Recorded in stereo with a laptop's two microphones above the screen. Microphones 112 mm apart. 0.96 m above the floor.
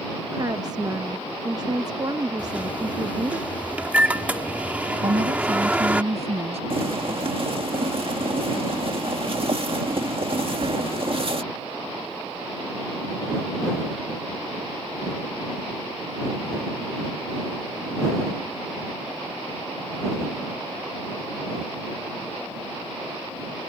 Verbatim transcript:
Crab smiled and transformed herself into a beautiful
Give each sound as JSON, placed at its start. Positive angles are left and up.
{"t": 0.3, "sound": "a woman speaking", "side_deg": -35}
{"t": 2.4, "sound": "a microwave", "side_deg": -15}
{"t": 5.0, "sound": "a woman speaking", "side_deg": -70}
{"t": 6.7, "sound": "boiling", "side_deg": -55}